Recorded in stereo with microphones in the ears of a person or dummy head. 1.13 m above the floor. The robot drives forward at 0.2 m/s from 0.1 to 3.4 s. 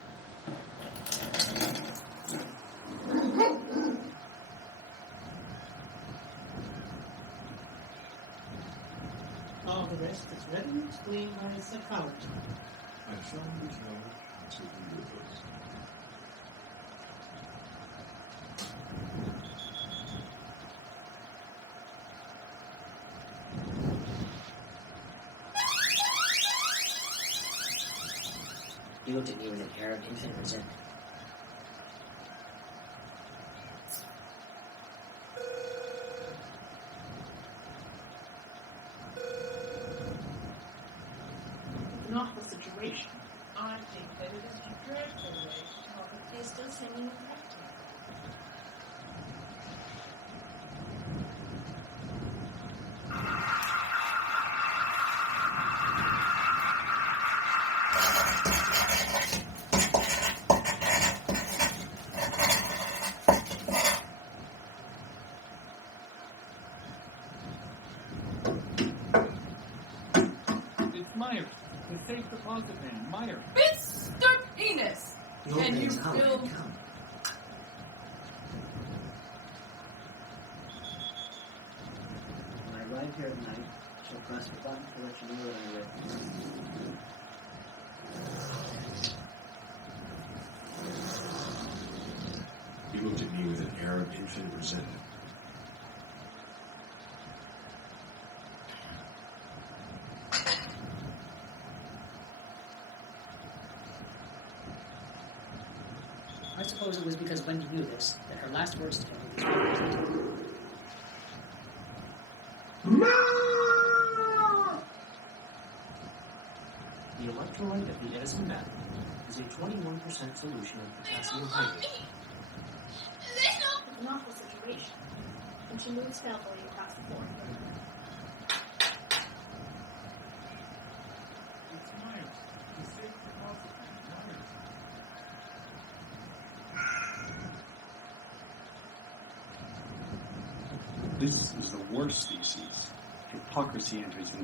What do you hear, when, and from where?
0.5 s dripping: 35° left (ahead or behind), 0.8 m; by 2.5 s 25° left (ahead or behind), 1.1 m
2.8 s a dog barking: 65° right (ahead or behind), 1.4 m; by 4.1 s 70° right (ahead or behind), 1.4 m
9.6 s a man speaking: 65° right (ahead or behind), 1.0 m
13.1 s a man speaking: 80° right, 1.8 m
18.6 s a snare drum: 60° right (ahead or behind), 2 m
25.5 s an alarm: 10° right (ahead or behind), 0.8 m
29.1 s a man speaking: 30° left (ahead or behind), 1.1 m
33.9 s keys jangling: 45° right (ahead or behind), 1.1 m
35.4 s a phone ringing: 45° right (ahead or behind), 0.7 m
41.9 s a woman speaking: 10° left (ahead or behind), 1.0 m
43.5 s a woman speaking: 60° right (ahead or behind), 1.9 m
46.3 s a woman speaking: 80° right, 1.4 m
53.1 s an alarm: 85° left, 0.7 m
57.9 s writing: 45° right (ahead or behind), 1.3 m
68.4 s knocking: 80° right, 2.5 m
70.9 s a man speaking: 10° left (ahead or behind), 0.5 m
73.5 s a shout: 70° right (ahead or behind), 2 m
75.5 s a man speaking: 40° right (ahead or behind), 0.9 m
77.2 s tapping: 65° right (ahead or behind), 2.5 m
82.6 s a man speaking: 35° left (ahead or behind), 1.1 m
85.9 s a zipper: 60° right (ahead or behind), 1.1 m
92.9 s a man speaking: 50° right (ahead or behind), 1.4 m
98.7 s whispering: 30° right (ahead or behind), 1.1 m
100.3 s dishes clattering: 80° left, 0.7 m
106.6 s a man speaking: 40° left (ahead or behind), 0.6 m
109.4 s an explosion: 80° right, 1.1 m
112.8 s a scream: 25° left (ahead or behind), 0.7 m
117.2 s a man speaking: 75° right (ahead or behind), 1.5 m
121.0 s crying: 70° right (ahead or behind), 1.9 m
123.9 s a woman speaking: 60° right (ahead or behind), 1.7 m
128.5 s hammering: 60° right (ahead or behind), 1.6 m
131.7 s a man speaking: 40° left (ahead or behind), 1.0 m
136.7 s a cat meowing: 65° right (ahead or behind), 1.7 m
141.2 s a man speaking: 10° left (ahead or behind), 0.6 m